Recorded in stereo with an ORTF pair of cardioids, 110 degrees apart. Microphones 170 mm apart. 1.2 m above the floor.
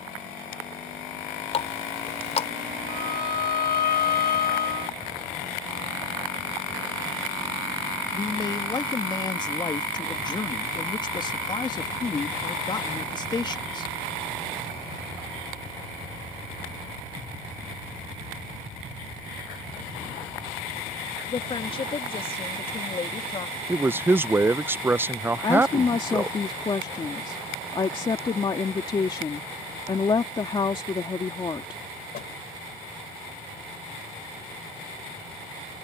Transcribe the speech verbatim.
We may liken man's life to a journey in which the supplies of food are gotten at the stations. The friendship existing between Lady Flock. It was his way of expressing how happy he felt. Asking myself these questions, I accepted my invitation and left the house with a heavy heart.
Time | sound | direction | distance
1.5 | a running tap | 40° left | ?
2.9 | a violin | 55° left | ?
8.1 | a man speaking | 25° left | ?
21.3 | a woman speaking | 30° left | ?
23.7 | a man speaking | 10° right | ?
25.4 | a woman speaking | 25° left | ?
32.1 | a door slam | 60° left | ?